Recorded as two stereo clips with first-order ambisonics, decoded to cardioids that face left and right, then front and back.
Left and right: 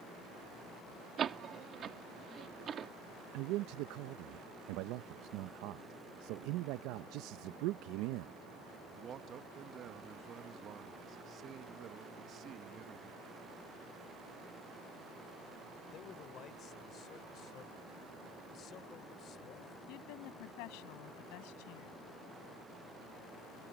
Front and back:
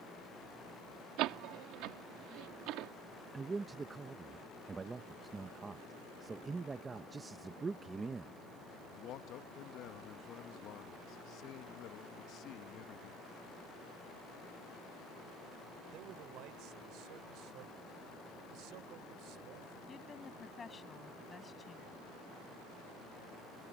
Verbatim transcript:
I went to the cauldron, and by luck it was not hot, so in I got just as the brute came in. He walked up and down in front of his lines, seeing the middle and seeing everything. There were the lights in the circle circle. The circle was small. You'd been the professional with the best chair.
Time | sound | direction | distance
1.2 | a door slam | 150° right | ?
3.3 | a man speaking | 110° right | ?
8.9 | a man speaking | 40° right | ?
15.9 | a man speaking | 145° left | ?
19.9 | a woman speaking | 75° left | ?